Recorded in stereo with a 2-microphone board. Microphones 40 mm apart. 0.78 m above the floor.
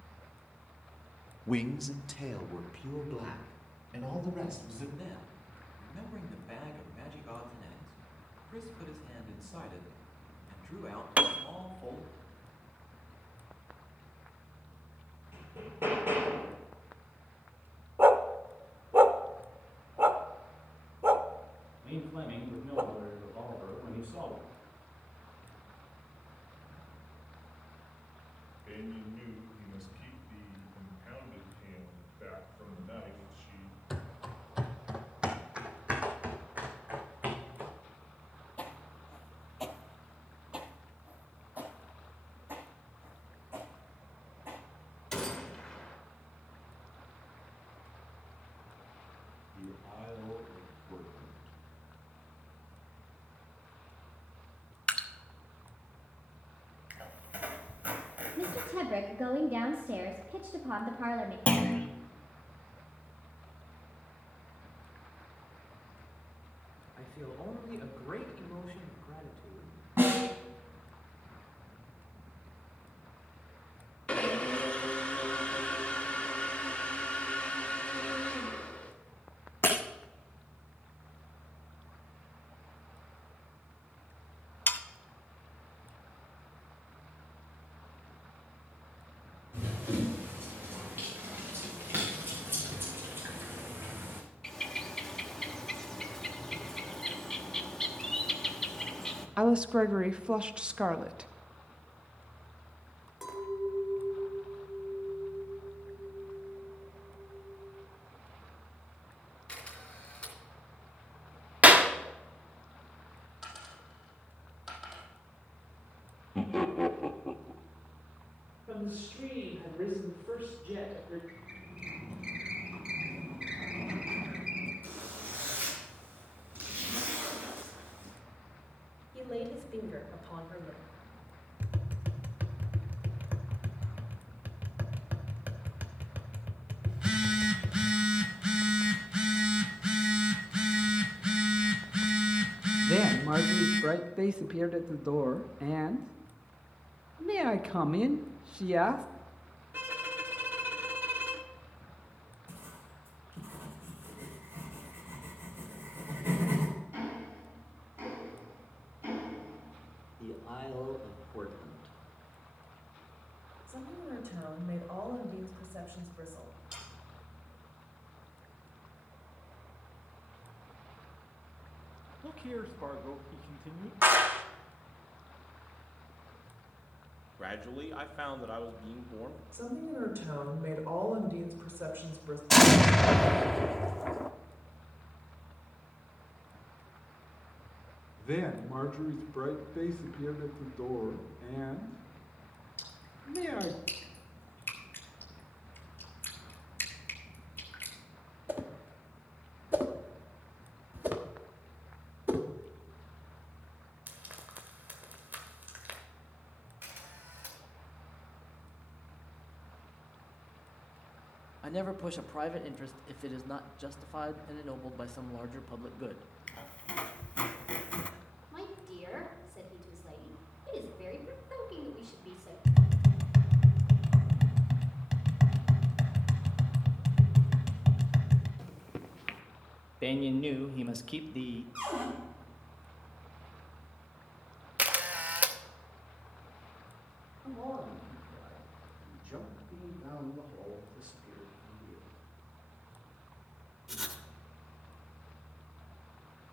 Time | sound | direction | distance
1.5 | a man speaking | 25° left (ahead or behind) | 0.6 m
5.0 | a man speaking | 5° left (ahead or behind) | 3 m
11.2 | a piano | 40° right (ahead or behind) | 0.6 m
15.3 | hammering | 80° right | 4 m
18.0 | a dog barking | 70° right (ahead or behind) | 0.8 m
21.8 | a man speaking | 40° right (ahead or behind) | 5.5 m
28.6 | a man speaking | 15° right (ahead or behind) | 5 m
33.9 | running footsteps | 5° left (ahead or behind) | 1.0 m
38.6 | footsteps | 35° left (ahead or behind) | 1.3 m
45.1 | a gunshot | 15° left (ahead or behind) | 1.7 m
49.5 | a man speaking | 15° right (ahead or behind) | 5.5 m
54.9 | dripping | 30° left (ahead or behind) | 0.8 m
56.9 | a squeak | 50° right (ahead or behind) | 1.5 m
58.4 | a woman speaking | 60° right (ahead or behind) | 1.0 m
61.5 | a clunk | 35° left (ahead or behind) | 1.5 m
67.0 | a man speaking | 20° left (ahead or behind) | 2.5 m
70.0 | a snare drum | 70° right (ahead or behind) | 3 m
74.1 | a blender | 30° left (ahead or behind) | 1.7 m
79.6 | breaking glass | 70° left (ahead or behind) | 2.5 m
84.7 | sawing | 55° left (ahead or behind) | 0.7 m
89.5 | running footsteps | 60° right (ahead or behind) | 6 m
94.4 | a bird | 15° left (ahead or behind) | 1.0 m
99.4 | a woman speaking | 25° right (ahead or behind) | 0.6 m
103.2 | a clink | 10° right (ahead or behind) | 2 m
109.5 | a camera shutter | 30° left (ahead or behind) | 3.5 m
111.6 | a clap | 40° right (ahead or behind) | 1.1 m
113.4 | a dropped coin | 10° right (ahead or behind) | 3.5 m
116.3 | laughter | 10° left (ahead or behind) | 0.9 m
118.7 | a woman speaking | 55° right (ahead or behind) | 2.5 m
121.3 | a squeak | 20° right (ahead or behind) | 5 m
124.8 | a zipper | 50° right (ahead or behind) | 4.5 m
129.1 | a woman speaking | 5° left (ahead or behind) | 3 m
131.6 | tapping | 50° right (ahead or behind) | 0.7 m
136.9 | a phone buzzing | 20° right (ahead or behind) | 1.3 m
142.8 | a man speaking | 25° right (ahead or behind) | 0.7 m
149.7 | a violin | 60° right (ahead or behind) | 0.8 m
152.5 | writing | 75° right (ahead or behind) | 3.5 m
156.9 | ticking | 70° right (ahead or behind) | 5 m
160.2 | a man speaking | 25° left (ahead or behind) | 2 m
163.7 | a woman speaking | 75° right (ahead or behind) | 3 m
166.7 | sawing | 25° right (ahead or behind) | 6 m
172.2 | a man speaking | 35° right (ahead or behind) | 1.1 m
174.0 | a clap | 65° right (ahead or behind) | 1.0 m
177.4 | a man speaking | 10° right (ahead or behind) | 1.0 m
179.5 | a woman speaking | 70° right (ahead or behind) | 2 m
182.5 | an explosion | 5° left (ahead or behind) | 0.5 m
188.2 | a man speaking | 25° left (ahead or behind) | 1.5 m
192.8 | a splash | 70° left (ahead or behind) | 1.9 m
198.5 | a whoosh | 55° right (ahead or behind) | 1.1 m
204.1 | frying | 50° right (ahead or behind) | 1.6 m
206.8 | a camera shutter | 65° right (ahead or behind) | 3.5 m
211.6 | a man speaking | 15° left (ahead or behind) | 0.7 m
216.5 | a squeak | 35° left (ahead or behind) | 0.8 m
218.5 | a woman speaking | 10° right (ahead or behind) | 1.8 m
222.7 | tapping | 15° right (ahead or behind) | 0.9 m
228.6 | a microwave | 5° left (ahead or behind) | 0.6 m
230.0 | a man speaking | 10° left (ahead or behind) | 0.8 m
231.8 | a cupboard door | 35° right (ahead or behind) | 4 m
234.8 | a camera shutter | 45° right (ahead or behind) | 0.7 m
237.4 | a man speaking | 35° right (ahead or behind) | 3 m
243.9 | writing | 5° right (ahead or behind) | 1.4 m